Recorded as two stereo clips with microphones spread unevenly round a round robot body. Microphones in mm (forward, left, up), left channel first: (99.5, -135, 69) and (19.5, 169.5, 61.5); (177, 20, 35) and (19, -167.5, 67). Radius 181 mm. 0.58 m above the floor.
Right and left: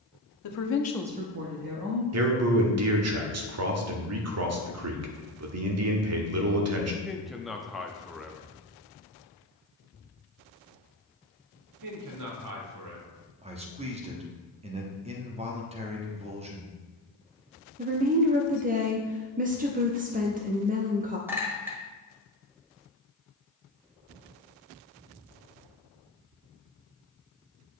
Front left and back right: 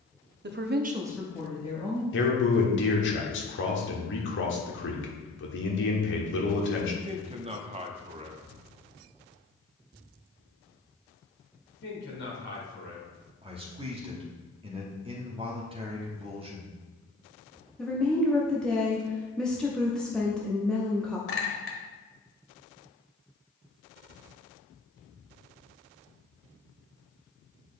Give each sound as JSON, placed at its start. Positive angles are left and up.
{"t": 0.4, "sound": "a woman speaking", "azimuth_deg": -85, "distance_m": 1.1}
{"t": 2.1, "sound": "a man speaking", "azimuth_deg": 75, "distance_m": 1.2}
{"t": 7.0, "sound": "a man speaking", "azimuth_deg": -170, "distance_m": 0.6}
{"t": 11.8, "sound": "a man speaking", "azimuth_deg": 95, "distance_m": 1.8}
{"t": 13.4, "sound": "a man speaking", "azimuth_deg": 165, "distance_m": 1.0}
{"t": 17.8, "sound": "a woman speaking", "azimuth_deg": 115, "distance_m": 0.7}
{"t": 21.3, "sound": "a clink", "azimuth_deg": 20, "distance_m": 1.4}